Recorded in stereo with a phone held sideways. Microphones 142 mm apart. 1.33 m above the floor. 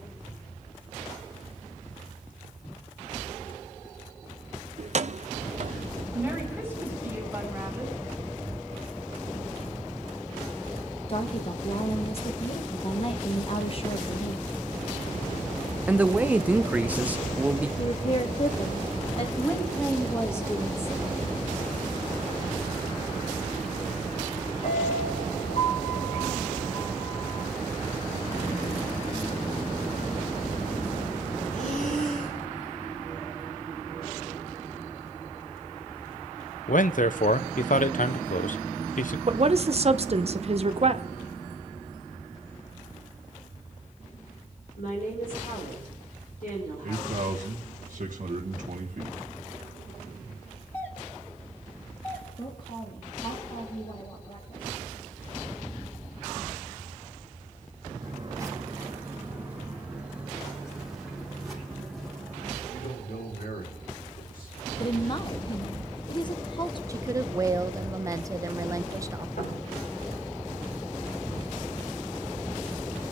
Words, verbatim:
Merry Christmas to you, Bun Rabbit. Dorothy thought the island was the beautiful that night from the outer shore of the lake. And the way it increases will be to repair quicker, and Gwynplaine was doing so. When, therefore, he thought it time to close, he said, But what is the substance of his request? My name is Howard. Daniel Howard. eight thousand six hundred twenty feet. Don't call me. I'll call you what I want breakfast. I don't know Harry. But in my opinion, it is a fault that you could have wailed and lamented and relinquished often.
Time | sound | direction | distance
4.8 | keys jangling | 55° right (ahead or behind) | 0.6 m
6.1 | a woman speaking | 10° right (ahead or behind) | 5 m
11.1 | a woman speaking | 45° left (ahead or behind) | 1.4 m
15.9 | a man speaking | 10° right (ahead or behind) | 0.6 m
17.8 | a woman speaking | 45° left (ahead or behind) | 0.9 m
19.4 | a woman speaking | 20° left (ahead or behind) | 2 m
24.6 | a piano | 75° left (ahead or behind) | 4.5 m
31.5 | breathing | 75° left (ahead or behind) | 5.5 m
36.7 | a man speaking | 70° left (ahead or behind) | 0.7 m
39.3 | a woman speaking | 45° right (ahead or behind) | 0.8 m
44.8 | a woman speaking | 70° left (ahead or behind) | 5.5 m
46.8 | a man speaking | 80° right | 1.6 m
50.7 | a doorbell | 15° left (ahead or behind) | 2 m
52.4 | a woman speaking | 35° left (ahead or behind) | 2 m
58.0 | footsteps | 25° right (ahead or behind) | 4 m
62.7 | a man speaking | 85° left | 4 m
64.8 | a woman speaking | 35° left (ahead or behind) | 1.0 m
66.9 | a woman speaking | 25° right (ahead or behind) | 0.5 m
69.4 | knocking | 70° left (ahead or behind) | 5.5 m